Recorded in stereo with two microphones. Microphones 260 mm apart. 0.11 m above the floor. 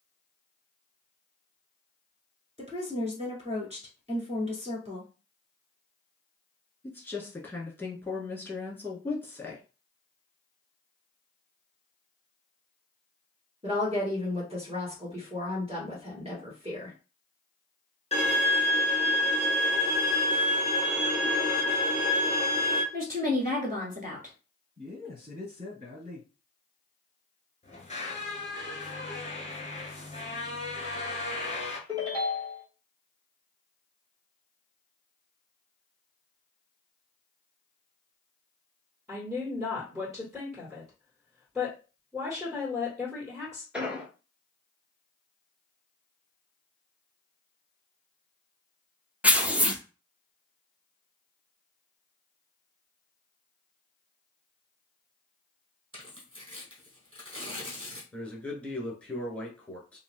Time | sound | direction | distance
2.6 | a woman speaking | 25° right (ahead or behind) | 1.3 m
6.8 | a woman speaking | 10° left (ahead or behind) | 1.1 m
13.6 | a woman speaking | 25° right (ahead or behind) | 2 m
18.1 | a violin | 25° left (ahead or behind) | 1.4 m
22.9 | a woman speaking | 35° right (ahead or behind) | 1.3 m
24.8 | a man speaking | 25° right (ahead or behind) | 1.8 m
27.6 | a squeak | 25° left (ahead or behind) | 1.3 m
31.9 | a ringtone | 20° right (ahead or behind) | 1.7 m
39.1 | a woman speaking | centre (ahead or behind) | 2 m
43.7 | an explosion | 5° right (ahead or behind) | 1.0 m
49.2 | tearing paper | 5° right (ahead or behind) | 0.5 m
55.9 | tearing paper | 55° right (ahead or behind) | 1.9 m
58.1 | a man speaking | 5° left (ahead or behind) | 1.1 m